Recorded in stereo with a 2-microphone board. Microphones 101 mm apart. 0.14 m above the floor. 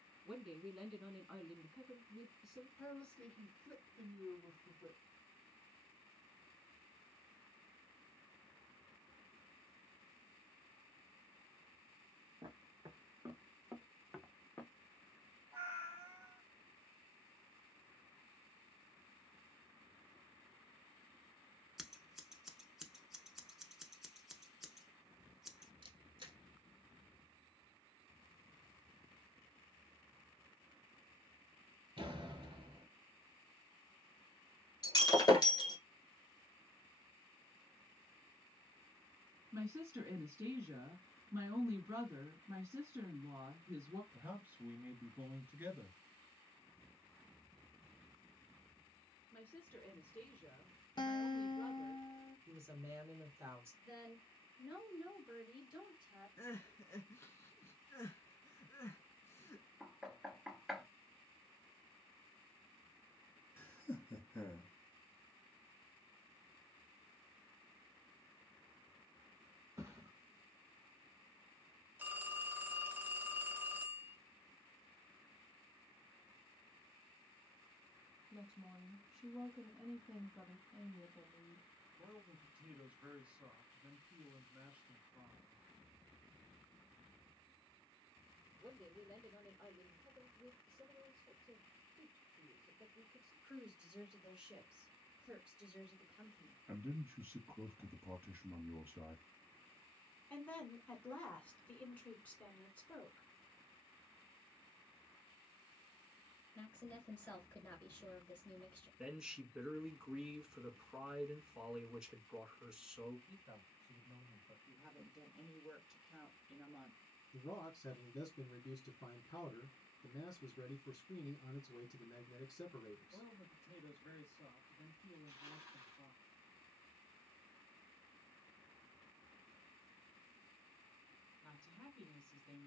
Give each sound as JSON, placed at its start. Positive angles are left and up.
{"t": 0.2, "sound": "a woman speaking", "side_deg": -5, "distance_m": 1.5}
{"t": 2.8, "sound": "a woman speaking", "side_deg": 10, "distance_m": 1.2}
{"t": 12.4, "sound": "footsteps", "side_deg": -45, "distance_m": 1.4}
{"t": 15.5, "sound": "a cat meowing", "side_deg": -20, "distance_m": 1.2}
{"t": 21.8, "sound": "scissors", "side_deg": -5, "distance_m": 0.6}
{"t": 25.8, "sound": "a camera shutter", "side_deg": -55, "distance_m": 0.7}
{"t": 32.0, "sound": "a door slam", "side_deg": -55, "distance_m": 1.2}
{"t": 34.8, "sound": "breaking glass", "side_deg": 40, "distance_m": 1.2}
{"t": 39.5, "sound": "a woman speaking", "side_deg": -30, "distance_m": 2.0}
{"t": 44.1, "sound": "a man speaking", "side_deg": -20, "distance_m": 2.5}
{"t": 49.3, "sound": "a woman speaking", "side_deg": 20, "distance_m": 1.6}
{"t": 51.0, "sound": "a guitar", "side_deg": 45, "distance_m": 0.8}
{"t": 52.5, "sound": "a woman speaking", "side_deg": -30, "distance_m": 1.5}
{"t": 53.8, "sound": "a woman speaking", "side_deg": -10, "distance_m": 2.0}
{"t": 56.4, "sound": "crying", "side_deg": 25, "distance_m": 0.5}
{"t": 59.8, "sound": "knocking", "side_deg": -5, "distance_m": 1.7}
{"t": 63.6, "sound": "laughter", "side_deg": 20, "distance_m": 1.8}
{"t": 69.8, "sound": "a thud", "side_deg": -30, "distance_m": 1.8}
{"t": 72.0, "sound": "a phone ringing", "side_deg": -20, "distance_m": 0.7}
{"t": 78.3, "sound": "a woman speaking", "side_deg": -10, "distance_m": 1.3}
{"t": 82.0, "sound": "a man speaking", "side_deg": -15, "distance_m": 1.5}
{"t": 88.6, "sound": "a woman speaking", "side_deg": -20, "distance_m": 1.7}
{"t": 93.4, "sound": "a woman speaking", "side_deg": -10, "distance_m": 2.0}
{"t": 96.7, "sound": "a man speaking", "side_deg": -20, "distance_m": 2.0}
{"t": 100.3, "sound": "a woman speaking", "side_deg": 15, "distance_m": 1.2}
{"t": 106.5, "sound": "a woman speaking", "side_deg": 20, "distance_m": 2.0}
{"t": 109.0, "sound": "a man speaking", "side_deg": -5, "distance_m": 1.1}
{"t": 113.3, "sound": "a man speaking", "side_deg": -35, "distance_m": 1.7}
{"t": 114.7, "sound": "a woman speaking", "side_deg": -5, "distance_m": 1.4}
{"t": 117.3, "sound": "a man speaking", "side_deg": 40, "distance_m": 1.5}
{"t": 123.1, "sound": "a man speaking", "side_deg": 25, "distance_m": 1.9}
{"t": 125.1, "sound": "crushing", "side_deg": -30, "distance_m": 1.9}
{"t": 131.4, "sound": "a woman speaking", "side_deg": 10, "distance_m": 1.2}